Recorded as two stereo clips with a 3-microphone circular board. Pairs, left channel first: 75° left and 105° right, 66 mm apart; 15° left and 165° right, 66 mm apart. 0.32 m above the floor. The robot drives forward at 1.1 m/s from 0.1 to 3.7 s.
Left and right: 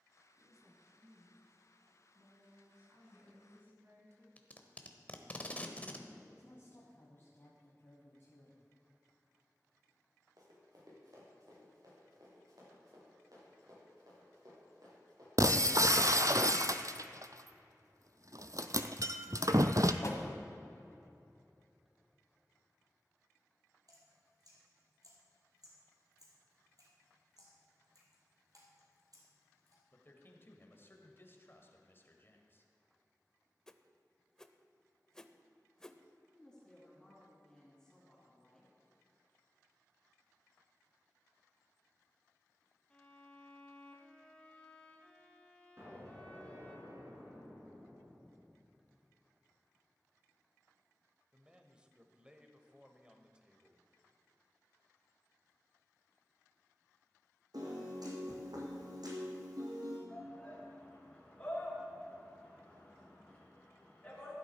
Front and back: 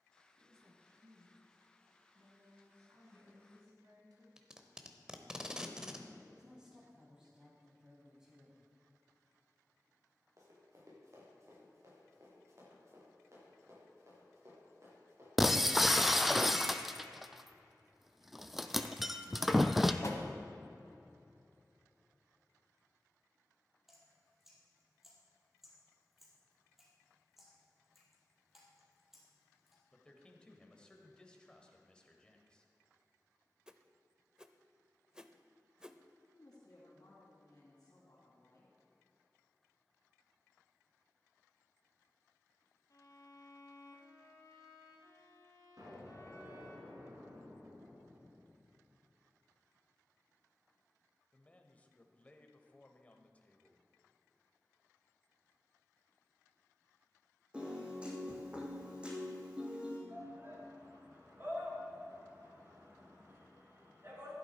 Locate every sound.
0.4 s a woman speaking: 125° right, 2.5 m; by 3.8 s 160° right, 5.5 m
2.9 s a woman speaking: 135° right, 2.5 m; by 4.3 s 150° right, 3.5 m
4.4 s tape being pulled: 120° left, 0.9 m
6.2 s a woman speaking: 115° left, 2 m
10.4 s running footsteps: 130° right, 5 m; by 15.3 s 120° right, 10 m
15.4 s breaking glass: 80° right, 0.6 m
20.0 s a door slam: 45° left, 1.7 m
23.9 s dripping: 80° right, 3.5 m
29.9 s a man speaking: 80° left, 1.5 m
33.7 s a whoosh: 135° left, 0.6 m
36.3 s a woman speaking: 10° right, 3 m
42.9 s a violin: 5° left, 1.6 m
45.8 s an explosion: 150° right, 3.5 m
51.3 s a man speaking: 40° right, 1.1 m
57.5 s a piano: 95° right, 3.5 m
60.1 s a shout: 150° left, 5 m